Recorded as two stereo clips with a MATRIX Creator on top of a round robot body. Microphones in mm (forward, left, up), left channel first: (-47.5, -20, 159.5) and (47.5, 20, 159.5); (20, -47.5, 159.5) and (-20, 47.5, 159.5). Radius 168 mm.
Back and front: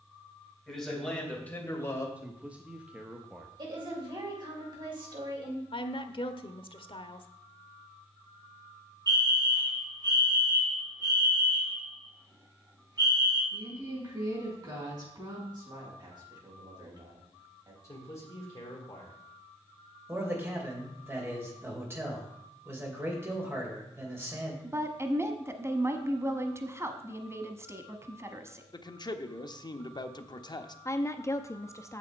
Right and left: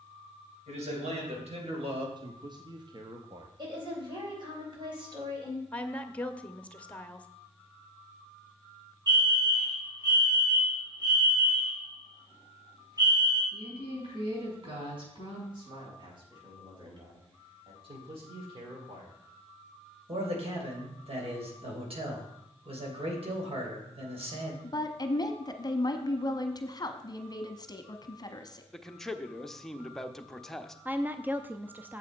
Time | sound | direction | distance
0.7 | a man speaking | 115° left | 3.5 m
2.2 | a man speaking | 95° left | 1.1 m
3.6 | a woman speaking | 70° left | 3.5 m
5.7 | a woman speaking | 145° right | 1.1 m
9.1 | a fire alarm | 65° left | 3.5 m
13.5 | a woman speaking | 75° left | 5 m
15.5 | a man speaking | 70° left | 5 m
17.8 | a man speaking | 145° left | 2.5 m
20.1 | a man speaking | 90° left | 3 m
24.6 | a woman speaking | 30° right | 1.1 m
28.7 | a man speaking | 150° right | 1.0 m
30.9 | a woman speaking | 170° left | 0.8 m